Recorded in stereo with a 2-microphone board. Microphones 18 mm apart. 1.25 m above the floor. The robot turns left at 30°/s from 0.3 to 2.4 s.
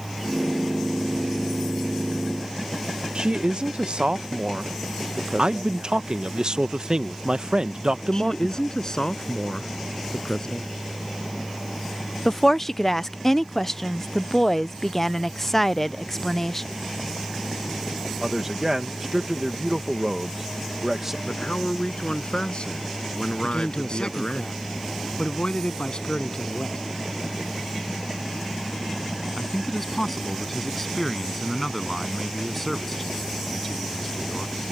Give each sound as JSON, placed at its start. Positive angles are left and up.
{"t": 3.1, "sound": "a woman speaking", "side_deg": -65}
{"t": 5.4, "sound": "a man speaking", "side_deg": -50}
{"t": 8.1, "sound": "a woman speaking", "side_deg": 40}
{"t": 12.2, "sound": "a woman speaking", "side_deg": 15}
{"t": 18.2, "sound": "a man speaking", "side_deg": -25}
{"t": 21.3, "sound": "a man speaking", "side_deg": 60}
{"t": 23.4, "sound": "a man speaking", "side_deg": 60}
{"t": 29.4, "sound": "a man speaking", "side_deg": 10}